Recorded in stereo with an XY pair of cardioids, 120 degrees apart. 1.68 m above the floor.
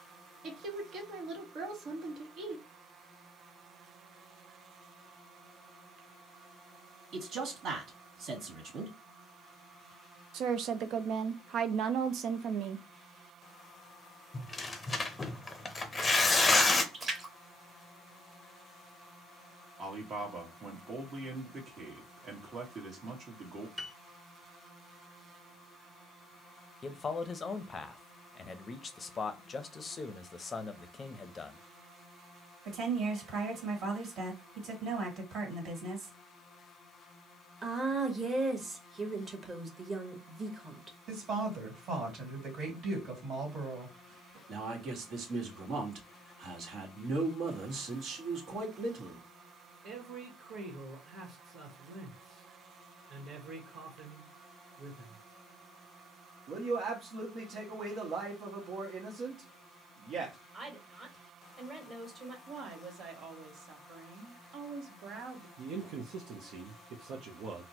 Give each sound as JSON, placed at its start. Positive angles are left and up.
{"t": 0.4, "sound": "a woman speaking", "azimuth_deg": -60, "distance_m": 1.4}
{"t": 7.1, "sound": "a man speaking", "azimuth_deg": -65, "distance_m": 2.0}
{"t": 10.3, "sound": "a woman speaking", "azimuth_deg": -65, "distance_m": 0.6}
{"t": 14.3, "sound": "tearing paper", "azimuth_deg": 20, "distance_m": 0.6}
{"t": 16.9, "sound": "a splash", "azimuth_deg": -30, "distance_m": 1.5}
{"t": 19.8, "sound": "a man speaking", "azimuth_deg": -50, "distance_m": 1.4}
{"t": 23.8, "sound": "a piano", "azimuth_deg": 0, "distance_m": 0.5}
{"t": 26.8, "sound": "a man speaking", "azimuth_deg": 30, "distance_m": 0.6}
{"t": 32.6, "sound": "a woman speaking", "azimuth_deg": -60, "distance_m": 2.0}
{"t": 37.6, "sound": "a woman speaking", "azimuth_deg": -25, "distance_m": 1.3}
{"t": 41.1, "sound": "a woman speaking", "azimuth_deg": -65, "distance_m": 2.0}
{"t": 44.5, "sound": "a man speaking", "azimuth_deg": -60, "distance_m": 1.5}
{"t": 49.8, "sound": "a man speaking", "azimuth_deg": -70, "distance_m": 1.4}
{"t": 56.5, "sound": "a man speaking", "azimuth_deg": -60, "distance_m": 1.1}
{"t": 60.5, "sound": "a woman speaking", "azimuth_deg": -30, "distance_m": 1.7}
{"t": 62.5, "sound": "a woman speaking", "azimuth_deg": -60, "distance_m": 1.2}
{"t": 65.6, "sound": "a man speaking", "azimuth_deg": -65, "distance_m": 0.6}